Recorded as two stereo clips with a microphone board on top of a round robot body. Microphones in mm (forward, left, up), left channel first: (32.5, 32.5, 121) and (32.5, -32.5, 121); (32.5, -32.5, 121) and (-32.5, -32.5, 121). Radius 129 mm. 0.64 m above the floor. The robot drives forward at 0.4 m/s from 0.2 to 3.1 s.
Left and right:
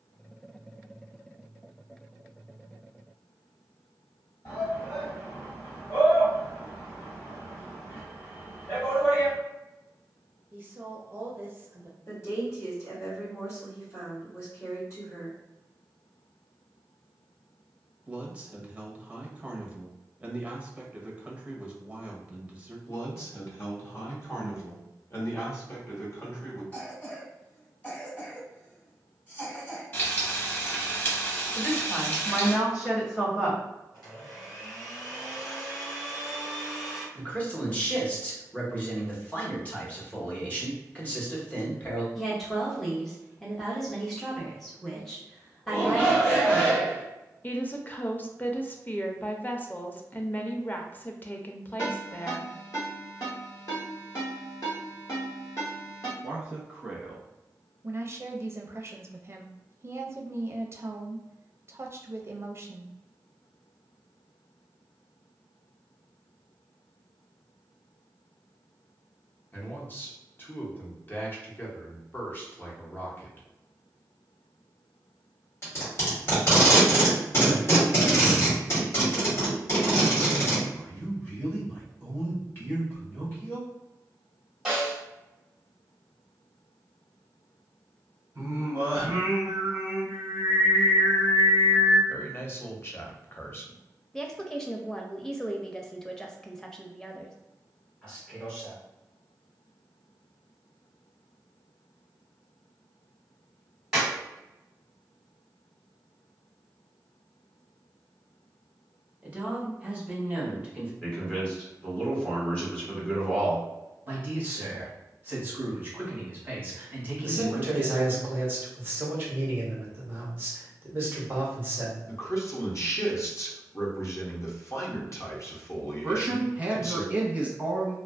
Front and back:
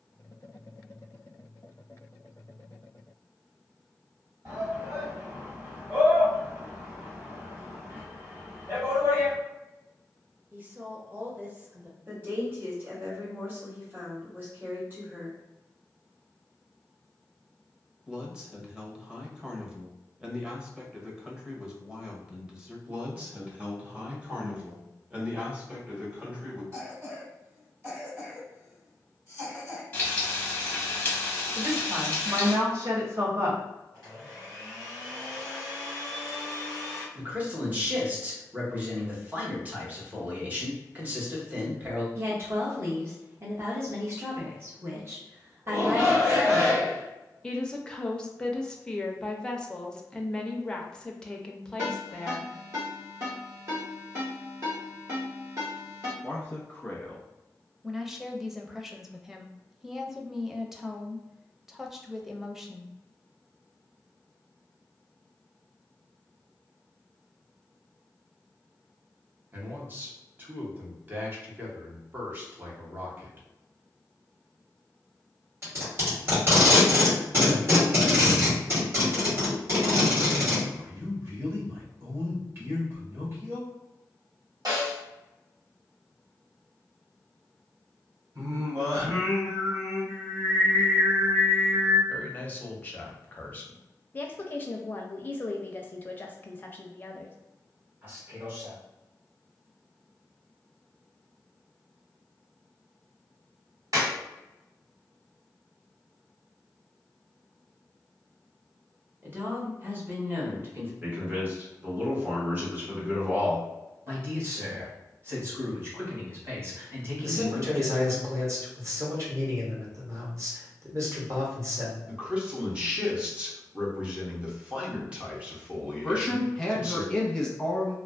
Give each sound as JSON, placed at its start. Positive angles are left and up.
{"t": 4.5, "sound": "a shout", "azimuth_deg": 130, "distance_m": 1.8}
{"t": 10.5, "sound": "a woman speaking", "azimuth_deg": -135, "distance_m": 0.9}
{"t": 12.1, "sound": "a woman speaking", "azimuth_deg": 130, "distance_m": 1.6}
{"t": 18.1, "sound": "a man speaking", "azimuth_deg": -120, "distance_m": 0.9}
{"t": 22.9, "sound": "a man speaking", "azimuth_deg": 120, "distance_m": 1.2}
{"t": 26.7, "sound": "a cough", "azimuth_deg": 145, "distance_m": 1.9}
{"t": 29.9, "sound": "frying", "azimuth_deg": 60, "distance_m": 1.1}
{"t": 31.6, "sound": "a woman speaking", "azimuth_deg": -170, "distance_m": 1.7}
{"t": 33.9, "sound": "a blender", "azimuth_deg": 80, "distance_m": 0.8}
{"t": 37.1, "sound": "a man speaking", "azimuth_deg": 140, "distance_m": 1.1}
{"t": 42.1, "sound": "a woman speaking", "azimuth_deg": 170, "distance_m": 0.8}
{"t": 45.7, "sound": "a shout", "azimuth_deg": 145, "distance_m": 1.7}
{"t": 47.4, "sound": "a woman speaking", "azimuth_deg": 70, "distance_m": 0.5}
{"t": 51.8, "sound": "a ringtone", "azimuth_deg": 135, "distance_m": 1.2}
{"t": 56.2, "sound": "a man speaking", "azimuth_deg": -40, "distance_m": 1.1}
{"t": 57.8, "sound": "a woman speaking", "azimuth_deg": -95, "distance_m": 0.6}
{"t": 69.5, "sound": "a man speaking", "azimuth_deg": 130, "distance_m": 0.9}
{"t": 75.6, "sound": "tape being pulled", "azimuth_deg": 135, "distance_m": 1.6}
{"t": 80.7, "sound": "a man speaking", "azimuth_deg": 140, "distance_m": 1.7}
{"t": 84.7, "sound": "a snare drum", "azimuth_deg": -175, "distance_m": 1.8}
{"t": 88.3, "sound": "singing", "azimuth_deg": -150, "distance_m": 1.3}
{"t": 92.1, "sound": "a man speaking", "azimuth_deg": 55, "distance_m": 0.7}
{"t": 94.1, "sound": "a woman speaking", "azimuth_deg": 15, "distance_m": 0.5}
{"t": 98.0, "sound": "a man speaking", "azimuth_deg": 160, "distance_m": 1.3}
{"t": 103.9, "sound": "a clap", "azimuth_deg": -175, "distance_m": 1.9}
{"t": 109.2, "sound": "a man speaking", "azimuth_deg": -145, "distance_m": 1.1}
{"t": 111.0, "sound": "a man speaking", "azimuth_deg": 150, "distance_m": 1.3}
{"t": 114.0, "sound": "a man speaking", "azimuth_deg": -145, "distance_m": 1.5}
{"t": 117.2, "sound": "a man speaking", "azimuth_deg": -150, "distance_m": 1.1}
{"t": 122.1, "sound": "a man speaking", "azimuth_deg": 115, "distance_m": 0.8}
{"t": 126.0, "sound": "a man speaking", "azimuth_deg": -70, "distance_m": 0.9}